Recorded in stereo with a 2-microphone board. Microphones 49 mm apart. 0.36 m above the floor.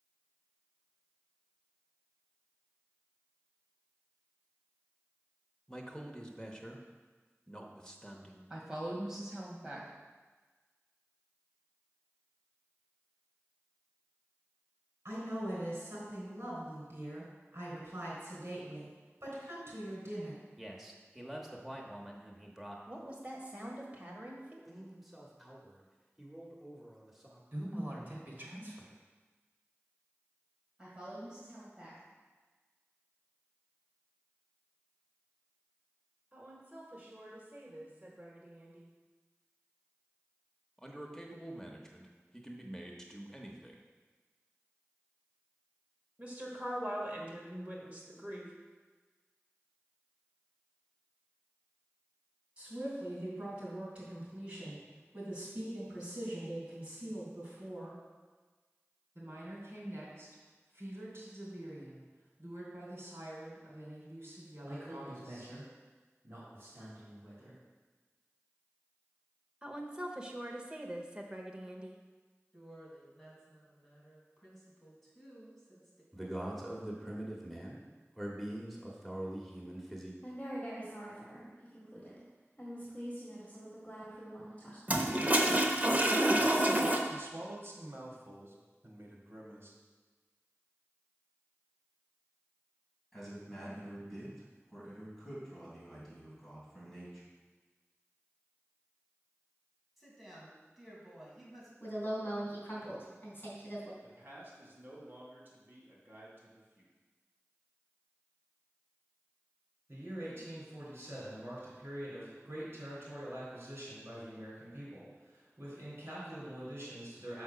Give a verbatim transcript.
My cold is better, notwithstanding. I followed Missus Helens back. I know it is something lovely, dear, I replied sedately, but come to your dinner. Yes, he loves the white woman whom he brought. What was that sound of pattering feet? Leaning himself outward, he rolled over on the soft. To whom will our debt be transferred? I followed Missus Helens back. Got oneself ashore to say this, said Raggedy Andy. Under a capable management, he can be made to do anything. Mister Carlyle entered and witnessed the grief. Swiftly they brought their work to completion, with a speed and precision they had concealed before. The miner came next, fevered to delirium, lured by the siren of an elusive yellow cold is better, notwithstanding the weather. Got oneself ashore to say this, said Raggedy Andy. Surely that's not a matter of principle too, said Stick. The gods of the primitive man were beings of thoroughly human physique. I'm very, very sorry for her, he concluded, and was pleased to notice a little glad crew on the touch. He swallowed some mouthfuls and made a grimace. As if man ever did, or ever could draw the idea of God from nature. Sit down, dear boy, you must... With a low moan he crumpled and sank to the floor. The past is no longer to be a guide to the future. The year eighteen forty-seven marked a period of great territorial acquisition by the American people, with incalculable additions to their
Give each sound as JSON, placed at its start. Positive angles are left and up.
{"t": 5.7, "sound": "a man speaking", "side_deg": 15, "distance_m": 0.8}
{"t": 8.5, "sound": "a woman speaking", "side_deg": -10, "distance_m": 1.8}
{"t": 15.1, "sound": "a woman speaking", "side_deg": -55, "distance_m": 3.5}
{"t": 20.6, "sound": "a man speaking", "side_deg": -5, "distance_m": 0.9}
{"t": 22.9, "sound": "a woman speaking", "side_deg": -25, "distance_m": 1.5}
{"t": 24.6, "sound": "a man speaking", "side_deg": -5, "distance_m": 1.3}
{"t": 27.5, "sound": "a man speaking", "side_deg": -35, "distance_m": 1.7}
{"t": 30.8, "sound": "a woman speaking", "side_deg": -15, "distance_m": 2.0}
{"t": 36.3, "sound": "a woman speaking", "side_deg": -30, "distance_m": 1.3}
{"t": 40.8, "sound": "a man speaking", "side_deg": 10, "distance_m": 0.8}
{"t": 46.2, "sound": "a woman speaking", "side_deg": -25, "distance_m": 1.5}
{"t": 52.6, "sound": "a woman speaking", "side_deg": -25, "distance_m": 3.0}
{"t": 59.1, "sound": "a woman speaking", "side_deg": -50, "distance_m": 3.0}
{"t": 64.6, "sound": "a man speaking", "side_deg": -40, "distance_m": 2.5}
{"t": 69.6, "sound": "a woman speaking", "side_deg": -15, "distance_m": 0.8}
{"t": 72.5, "sound": "a woman speaking", "side_deg": 5, "distance_m": 2.5}
{"t": 76.1, "sound": "a man speaking", "side_deg": 0, "distance_m": 1.3}
{"t": 80.2, "sound": "a woman speaking", "side_deg": 30, "distance_m": 1.6}
{"t": 84.9, "sound": "a toilet flushing", "side_deg": -30, "distance_m": 0.8}
{"t": 87.1, "sound": "a man speaking", "side_deg": -50, "distance_m": 1.4}
{"t": 93.1, "sound": "a man speaking", "side_deg": 5, "distance_m": 3.0}
{"t": 100.0, "sound": "a man speaking", "side_deg": 0, "distance_m": 2.5}
{"t": 101.8, "sound": "a woman speaking", "side_deg": 40, "distance_m": 3.5}
{"t": 104.0, "sound": "a man speaking", "side_deg": -35, "distance_m": 2.0}
{"t": 109.9, "sound": "a man speaking", "side_deg": -45, "distance_m": 3.5}